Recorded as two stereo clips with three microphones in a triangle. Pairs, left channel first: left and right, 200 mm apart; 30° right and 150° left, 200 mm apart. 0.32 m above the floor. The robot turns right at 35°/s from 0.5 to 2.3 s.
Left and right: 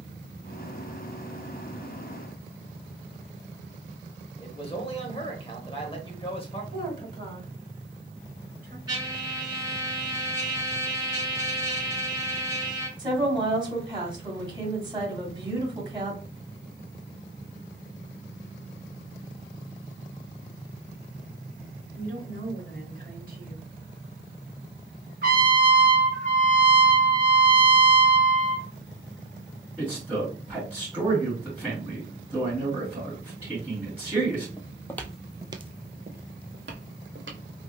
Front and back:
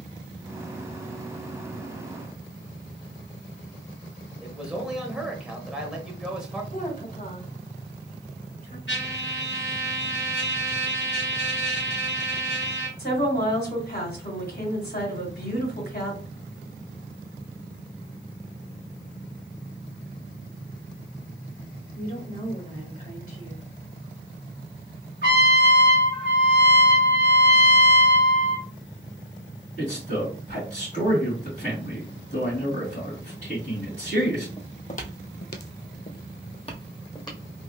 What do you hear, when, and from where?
4.4 s a man speaking: 65° left, 0.9 m
6.7 s a woman speaking: 60° right, 1.9 m
8.9 s a trumpet: 15° right, 2 m
13.0 s a woman speaking: 30° right, 2.5 m
21.9 s a woman speaking: 70° right, 2.0 m
25.2 s a trumpet: 55° right, 1.7 m
29.8 s a man speaking: 10° right, 2 m
34.6 s footsteps: 20° left, 0.8 m; by 37.4 s 100° right, 1.1 m